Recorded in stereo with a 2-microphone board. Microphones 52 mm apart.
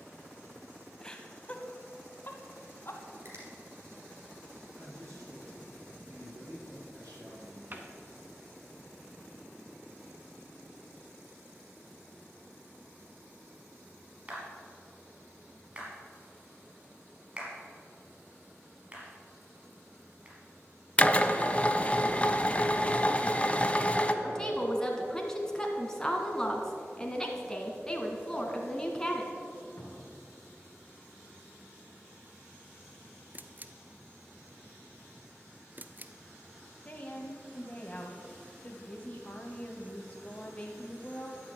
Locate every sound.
1.0 s laughter: 15° left (ahead or behind), 1.1 m; by 3.0 s 50° left (ahead or behind), 1.7 m
3.2 s a finger snap: 55° right (ahead or behind), 3.5 m
4.8 s a man speaking: 70° right (ahead or behind), 5 m
7.7 s a cupboard door: 35° right (ahead or behind), 1.1 m
14.3 s a clap: 30° right (ahead or behind), 4 m
21.0 s a drill: 25° left (ahead or behind), 0.7 m
24.2 s a woman speaking: 15° left (ahead or behind), 1.7 m
29.8 s a cupboard door: 50° left (ahead or behind), 2.5 m
33.3 s a camera shutter: 35° right (ahead or behind), 0.6 m
36.9 s a woman speaking: 25° left (ahead or behind), 1.1 m